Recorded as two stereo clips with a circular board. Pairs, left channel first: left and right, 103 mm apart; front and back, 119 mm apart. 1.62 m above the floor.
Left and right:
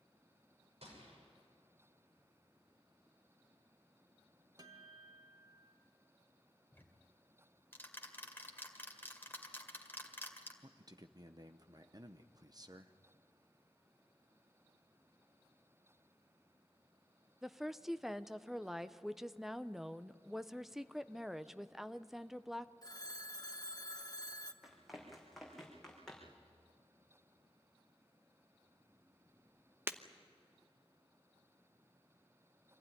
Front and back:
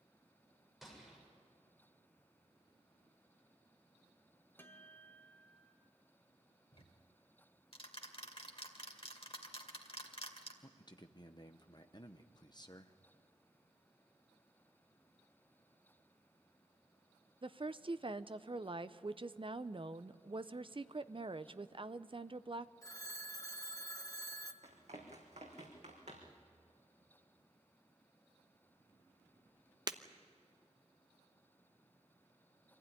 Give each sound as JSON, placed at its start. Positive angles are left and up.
{"t": 0.8, "sound": "a gunshot", "azimuth_deg": -90, "distance_m": 6.5}
{"t": 4.6, "sound": "a guitar", "azimuth_deg": -65, "distance_m": 1.9}
{"t": 6.7, "sound": "ticking", "azimuth_deg": 25, "distance_m": 2.0}
{"t": 10.6, "sound": "a man speaking", "azimuth_deg": -45, "distance_m": 0.8}
{"t": 17.4, "sound": "a woman speaking", "azimuth_deg": -175, "distance_m": 0.6}
{"t": 22.8, "sound": "a phone ringing", "azimuth_deg": 50, "distance_m": 1.1}
{"t": 24.6, "sound": "running footsteps", "azimuth_deg": -175, "distance_m": 4.0}
{"t": 29.9, "sound": "breaking glass", "azimuth_deg": -145, "distance_m": 0.9}